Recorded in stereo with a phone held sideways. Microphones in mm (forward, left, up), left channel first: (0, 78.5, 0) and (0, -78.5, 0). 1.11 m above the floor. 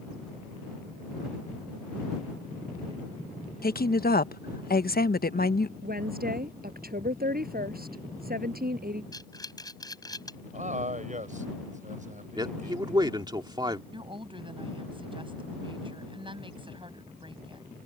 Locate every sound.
3.6 s a woman speaking: 75° left (ahead or behind)
5.8 s a woman speaking: 75° right (ahead or behind)
9.1 s breathing: 25° left (ahead or behind)
10.5 s a man speaking: 55° right (ahead or behind)
12.4 s a man speaking: 30° right (ahead or behind)
13.9 s a woman speaking: 35° right (ahead or behind)